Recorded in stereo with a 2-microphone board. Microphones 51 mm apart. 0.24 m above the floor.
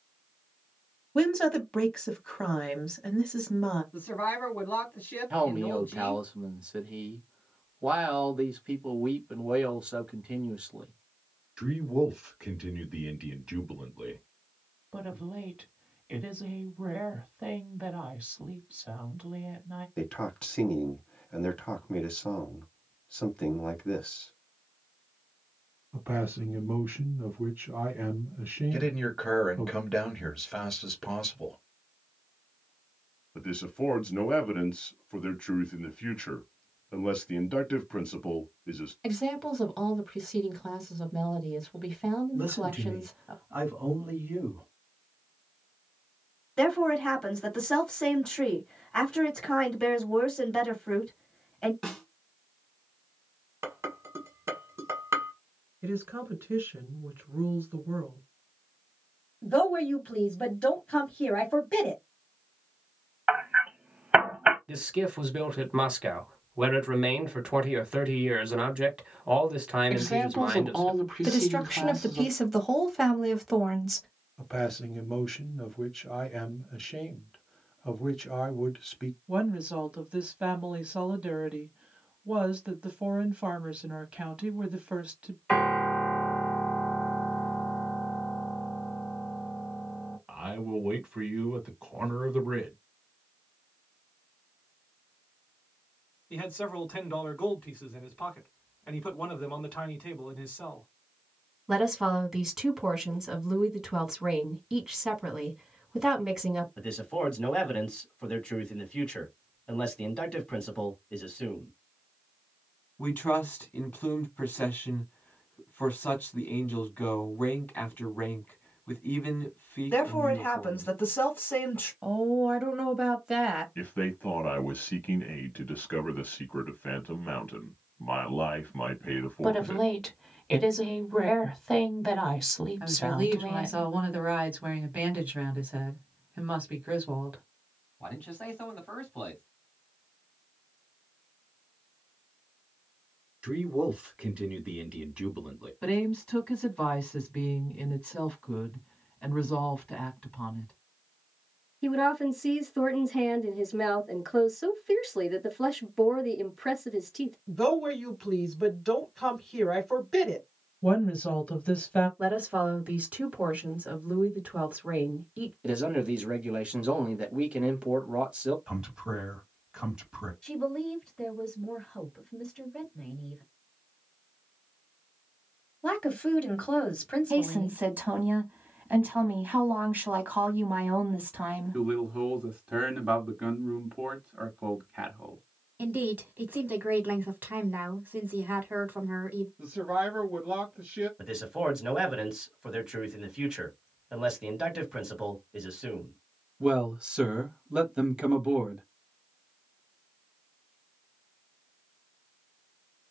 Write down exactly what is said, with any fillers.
Whims are the brakes of crimes, and this is mine. The survivor would lock the ship. Tell me, O talisman, said he, why all these people weep and wail so continuously? Tree Wolf, continued the Indian jubilantly. But of late, it is a rare thing that I sleep soundly at night. They talked singing, and their talk made a song, something like this. A passing emotion of which I am ashamed. Get in your car and okay. come down here as fast as possible. But this affords no evidence for their truth in the future, unless the inductive principle is a... Examples of all the preceding classes of melodies will be found in the Listen collections... To me. I've only you. Therefore it happens that the self-same tree, after its kind, bears worse and better fruit, and... It is competition which rules the world. Go where you please, but don't come here. I forbid it. This skiff was built at Moscow, where it remained for twenty or thirty years, an object all this time in Peter's mind. Of all the, the destruction of the peace of... of the whole family of Thorns. A passing emotion of which I am ashamed, of which I would speak. One result of this family solidarity was that the foreign farmers in our county were the first to... I will wait for you at the corner of the bridge. He had several ten dollar gold pieces in his pocket, and he put one of them on the tiny table in his cell. Let us follow these two portions of Louis the Twelfth's reign, each separately, without mixing up. But this affords no evidence for their truth in the future, unless the inductive principle is assumed. We trust in plumed procession, for such the angels go, rank after rank, with even feet. Therefore it happens that the self-same... Tr oh, I don't know about that. If they thought I was seeking aid to discover the secret of Phantom Mountain, my life might pay the forfeit. But of late, it is a rare thing that I sleep I was soundly. relieved when I saw one of the rides wearing a bandage round his head. It must be Griswold. Why didn't you say so in the first place? Tree Wolf, continued the Indian jubilantly. But Ames took his advice as being in itself good, and resolved to act upon it. He would often seize Thornton's hand in his mouth and close so fiercely that the flesh bore the impress of his teeth. Go where you please, but don't come here. I forbid it. One result of this fact... Let us follow these two portions of Louis the Twelfth's reign. Each... It is under these regulations only that we can import wrought silk. Come to prayer. Come to pray. She believed there was more hope of Mister Redmayne, even. Lack of food and clothes, principally. Hasten, said Tonia, and tell me, how long shall I call you my own this time? Two little holes astern above the gun-room ports are called cat-holes. Indeed, it seemed a great length of time now, since he had heard from her even... The survivor would lock the ship... But this affords no evidence for their truth in the future, unless the inductive principle is assumed. Well, sir, let them come aboard.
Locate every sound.
1.1 s a woman speaking: 15° left (ahead or behind), 1.2 m
3.9 s a woman speaking: 40° left (ahead or behind), 1.7 m
5.3 s a man speaking: 20° right (ahead or behind), 1.0 m
11.6 s a man speaking: 15° right (ahead or behind), 1.9 m
14.9 s a woman speaking: 25° right (ahead or behind), 1.6 m
20.0 s a man speaking: 20° left (ahead or behind), 1.2 m
25.9 s a man speaking: 40° right (ahead or behind), 1.5 m
28.7 s a man speaking: 5° left (ahead or behind), 1.4 m
33.4 s a man speaking: 20° left (ahead or behind), 1.0 m
39.0 s a woman speaking: 5° left (ahead or behind), 1.2 m
42.3 s a man speaking: 40° right (ahead or behind), 1.5 m
46.6 s a woman speaking: 15° left (ahead or behind), 1.4 m
51.8 s a snare drum: 10° left (ahead or behind), 1.6 m
53.6 s dishes clattering: 65° right (ahead or behind), 1.5 m
55.8 s a woman speaking: 50° right (ahead or behind), 1.6 m
59.4 s a woman speaking: 20° left (ahead or behind), 1.1 m
63.3 s hammering: 25° right (ahead or behind), 0.5 m
64.7 s a man speaking: 20° right (ahead or behind), 1.3 m
69.9 s a woman speaking: 10° right (ahead or behind), 1.4 m
71.2 s a woman speaking: centre (ahead or behind), 0.9 m
74.4 s a man speaking: 5° left (ahead or behind), 1.0 m
79.3 s a woman speaking: 25° right (ahead or behind), 1.1 m
85.5 s a piano: 20° left (ahead or behind), 2 m
90.3 s a man speaking: 20° right (ahead or behind), 1.5 m
96.3 s a man speaking: 20° left (ahead or behind), 1.8 m
101.7 s a woman speaking: 5° right (ahead or behind), 2 m
106.8 s a man speaking: 20° left (ahead or behind), 1.9 m
113.0 s a man speaking: 30° left (ahead or behind), 2 m
119.9 s a woman speaking: 35° left (ahead or behind), 1.4 m
122.0 s a woman speaking: 15° right (ahead or behind), 1.1 m
123.8 s a man speaking: 35° left (ahead or behind), 1.2 m
129.4 s a woman speaking: 5° left (ahead or behind), 1.2 m
132.8 s a woman speaking: 30° right (ahead or behind), 1.4 m
138.0 s a man speaking: 25° left (ahead or behind), 2 m
143.4 s a man speaking: 25° right (ahead or behind), 1.4 m
145.8 s a woman speaking: 20° left (ahead or behind), 2 m
151.8 s a woman speaking: centre (ahead or behind), 1.3 m
157.5 s a woman speaking: centre (ahead or behind), 1.5 m
160.8 s a woman speaking: 25° left (ahead or behind), 1.1 m
162.2 s a woman speaking: 30° right (ahead or behind), 1.7 m
165.6 s a man speaking: 25° right (ahead or behind), 1.1 m
168.7 s a man speaking: 15° right (ahead or behind), 1.9 m
170.4 s a woman speaking: 10° left (ahead or behind), 2.0 m
175.8 s a woman speaking: 25° left (ahead or behind), 1.1 m
177.3 s a woman speaking: 40° right (ahead or behind), 1.2 m
181.7 s a man speaking: 20° right (ahead or behind), 1.2 m
185.8 s a woman speaking: 45° right (ahead or behind), 1.3 m
189.6 s a woman speaking: 25° right (ahead or behind), 1.0 m
191.2 s a man speaking: 10° right (ahead or behind), 1.7 m
196.6 s a man speaking: 20° right (ahead or behind), 1.0 m